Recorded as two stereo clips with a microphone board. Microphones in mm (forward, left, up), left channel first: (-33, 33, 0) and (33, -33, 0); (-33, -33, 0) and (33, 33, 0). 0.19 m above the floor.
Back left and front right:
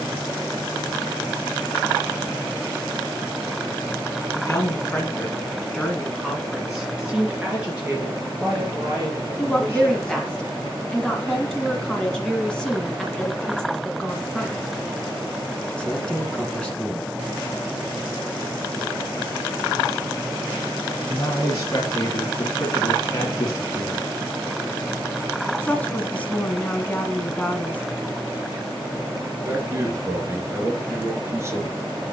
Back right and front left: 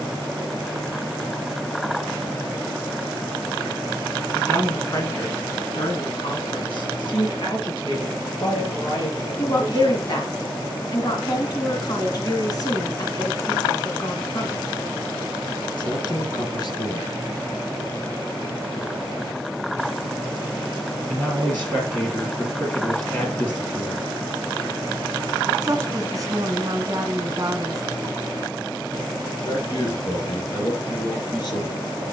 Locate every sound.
4.3 s a woman speaking: 165° left, 1.9 m; by 10.2 s 110° right, 4.5 m
9.4 s a woman speaking: 145° right, 1.9 m
15.8 s a man speaking: 150° right, 1.6 m
21.1 s a man speaking: 165° left, 1.5 m
25.6 s a woman speaking: 75° left, 1.5 m
29.4 s a man speaking: 105° right, 2.5 m